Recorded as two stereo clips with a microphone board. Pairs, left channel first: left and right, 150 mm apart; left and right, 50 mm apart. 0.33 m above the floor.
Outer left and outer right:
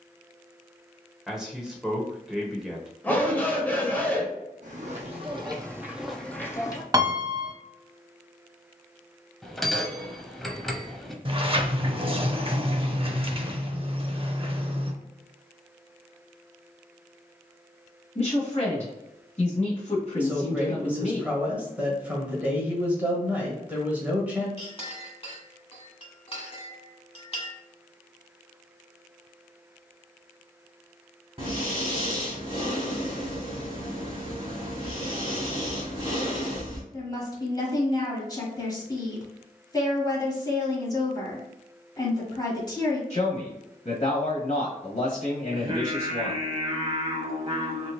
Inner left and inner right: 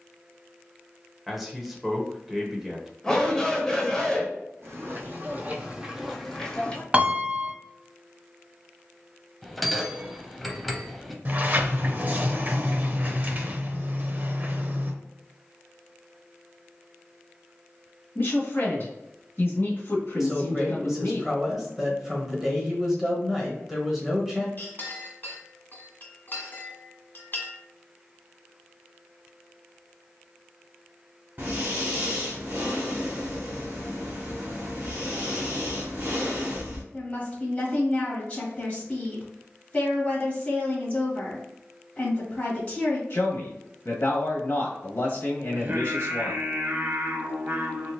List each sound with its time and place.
1.3 s a man speaking: 5° right (ahead or behind), 1.0 m
3.0 s a shout: 10° left (ahead or behind), 1.0 m
4.6 s footsteps: 55° right (ahead or behind), 1.1 m; by 6.8 s 30° left (ahead or behind), 1.0 m
6.9 s a piano: 25° right (ahead or behind), 0.5 m
9.4 s a bell: centre (ahead or behind), 0.5 m
11.2 s a sliding door: 40° right (ahead or behind), 0.5 m
18.1 s a woman speaking: 50° left (ahead or behind), 1.6 m
20.2 s a man speaking: 10° right (ahead or behind), 1.4 m
24.6 s a clink: 40° left (ahead or behind), 1.4 m
31.4 s breathing: 40° right (ahead or behind), 1.5 m
36.9 s a woman speaking: 25° left (ahead or behind), 1.4 m
43.1 s a man speaking: 50° left (ahead or behind), 1.4 m
45.5 s singing: 40° right (ahead or behind), 0.8 m